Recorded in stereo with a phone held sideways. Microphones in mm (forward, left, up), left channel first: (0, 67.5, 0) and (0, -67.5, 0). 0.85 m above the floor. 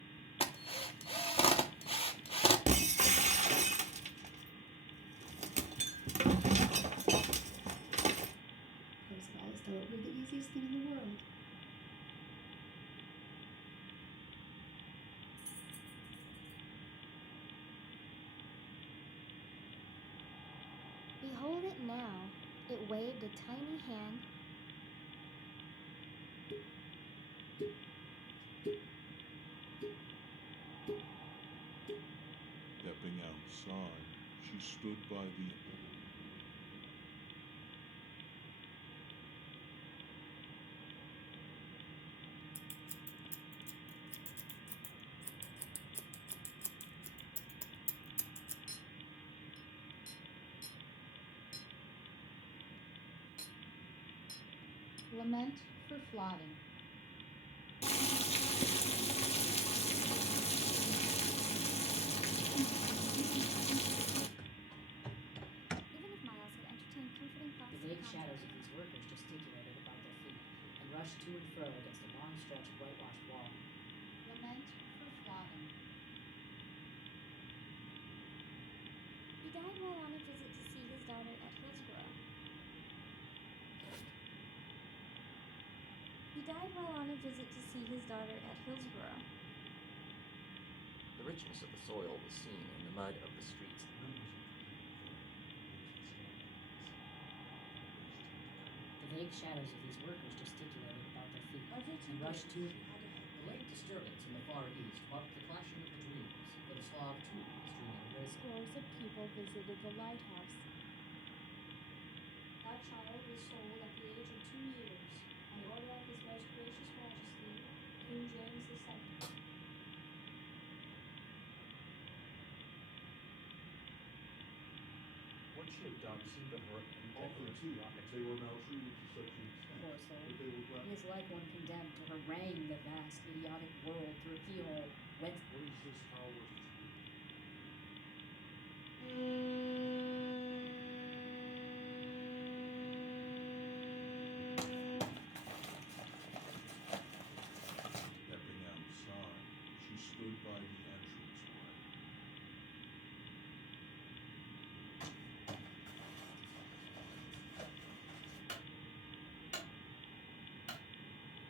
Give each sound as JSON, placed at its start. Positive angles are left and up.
{"t": 0.4, "sound": "a drill", "side_deg": 45, "distance_m": 0.8}
{"t": 2.7, "sound": "breaking glass", "side_deg": -60, "distance_m": 0.7}
{"t": 8.8, "sound": "a woman speaking", "side_deg": -70, "distance_m": 1.8}
{"t": 15.4, "sound": "keys jangling", "side_deg": 55, "distance_m": 6.5}
{"t": 21.2, "sound": "a woman speaking", "side_deg": -25, "distance_m": 0.6}
{"t": 26.5, "sound": "a pop", "side_deg": 75, "distance_m": 2.5}
{"t": 32.8, "sound": "a man speaking", "side_deg": -55, "distance_m": 0.5}
{"t": 35.7, "sound": "an explosion", "side_deg": -50, "distance_m": 1.2}
{"t": 42.5, "sound": "scissors", "side_deg": 20, "distance_m": 0.7}
{"t": 48.7, "sound": "a clink", "side_deg": 85, "distance_m": 1.0}
{"t": 55.1, "sound": "a woman speaking", "side_deg": 30, "distance_m": 0.7}
{"t": 57.8, "sound": "boiling", "side_deg": 50, "distance_m": 1.0}
{"t": 64.4, "sound": "running footsteps", "side_deg": 5, "distance_m": 2.5}
{"t": 65.9, "sound": "a woman speaking", "side_deg": 0, "distance_m": 1.0}
{"t": 67.7, "sound": "a man speaking", "side_deg": 60, "distance_m": 2.5}
{"t": 74.2, "sound": "a woman speaking", "side_deg": 55, "distance_m": 5.0}
{"t": 79.4, "sound": "a woman speaking", "side_deg": -50, "distance_m": 0.7}
{"t": 83.8, "sound": "a squeak", "side_deg": -5, "distance_m": 1.8}
{"t": 86.3, "sound": "a woman speaking", "side_deg": -20, "distance_m": 1.0}
{"t": 91.2, "sound": "a man speaking", "side_deg": 10, "distance_m": 1.0}
{"t": 93.9, "sound": "a man speaking", "side_deg": 45, "distance_m": 4.0}
{"t": 99.0, "sound": "a man speaking", "side_deg": 50, "distance_m": 1.8}
{"t": 101.7, "sound": "a woman speaking", "side_deg": 35, "distance_m": 1.7}
{"t": 103.4, "sound": "a man speaking", "side_deg": 75, "distance_m": 5.0}
{"t": 108.3, "sound": "a woman speaking", "side_deg": 35, "distance_m": 0.8}
{"t": 112.6, "sound": "a woman speaking", "side_deg": 50, "distance_m": 5.5}
{"t": 119.2, "sound": "a snare drum", "side_deg": 45, "distance_m": 1.5}
{"t": 125.5, "sound": "a man speaking", "side_deg": -15, "distance_m": 3.5}
{"t": 127.2, "sound": "a man speaking", "side_deg": 60, "distance_m": 3.0}
{"t": 129.8, "sound": "a woman speaking", "side_deg": 55, "distance_m": 1.8}
{"t": 135.5, "sound": "a man speaking", "side_deg": 60, "distance_m": 1.6}
{"t": 139.0, "sound": "a violin", "side_deg": 55, "distance_m": 0.5}
{"t": 144.6, "sound": "crumpling", "side_deg": 55, "distance_m": 1.1}
{"t": 148.3, "sound": "a man speaking", "side_deg": 65, "distance_m": 4.0}
{"t": 155.0, "sound": "crumpling", "side_deg": 65, "distance_m": 6.0}
{"t": 158.5, "sound": "a clunk", "side_deg": 65, "distance_m": 4.0}